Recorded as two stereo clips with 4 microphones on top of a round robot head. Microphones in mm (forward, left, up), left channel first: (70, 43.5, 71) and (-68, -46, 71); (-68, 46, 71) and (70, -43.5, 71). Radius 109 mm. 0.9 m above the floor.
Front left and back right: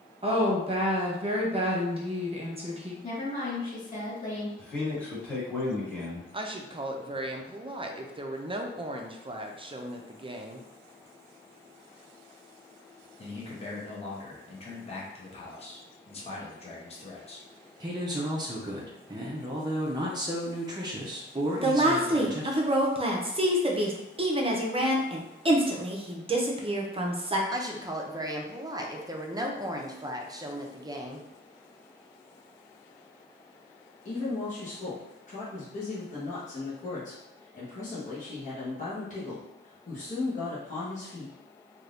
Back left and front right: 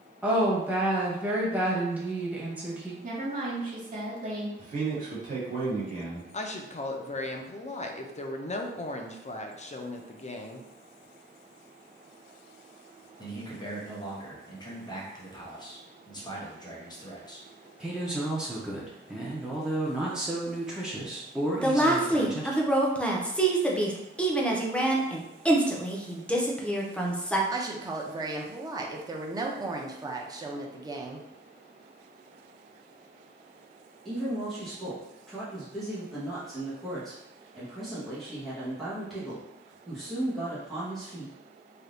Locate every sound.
0.2 s a woman speaking: 110° right, 1.0 m
3.0 s a woman speaking: straight ahead, 2.0 m
4.6 s a man speaking: 45° right, 1.4 m
6.3 s a woman speaking: 170° left, 0.5 m
13.2 s a man speaking: 85° left, 1.0 m
17.8 s a man speaking: 115° right, 0.6 m
21.6 s a woman speaking: 135° right, 0.7 m
27.5 s a woman speaking: 90° right, 0.6 m
34.0 s a woman speaking: 60° left, 1.2 m